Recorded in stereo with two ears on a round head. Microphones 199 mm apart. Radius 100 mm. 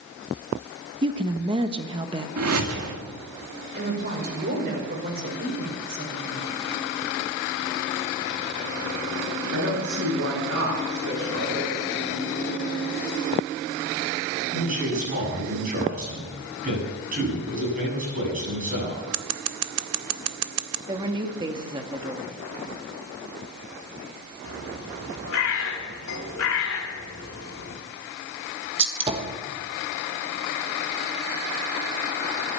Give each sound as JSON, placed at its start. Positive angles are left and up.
{"t": 1.0, "sound": "a woman speaking", "side_deg": -25, "distance_m": 1.2}
{"t": 2.4, "sound": "a whoosh", "side_deg": -70, "distance_m": 2.5}
{"t": 3.7, "sound": "a woman speaking", "side_deg": -45, "distance_m": 5.0}
{"t": 9.5, "sound": "a woman speaking", "side_deg": -65, "distance_m": 8.0}
{"t": 14.5, "sound": "a man speaking", "side_deg": -40, "distance_m": 8.5}
{"t": 19.1, "sound": "scissors", "side_deg": -70, "distance_m": 0.7}
{"t": 20.9, "sound": "a woman speaking", "side_deg": -20, "distance_m": 1.6}
{"t": 24.4, "sound": "a bird", "side_deg": 65, "distance_m": 3.0}
{"t": 28.8, "sound": "a gunshot", "side_deg": -25, "distance_m": 1.4}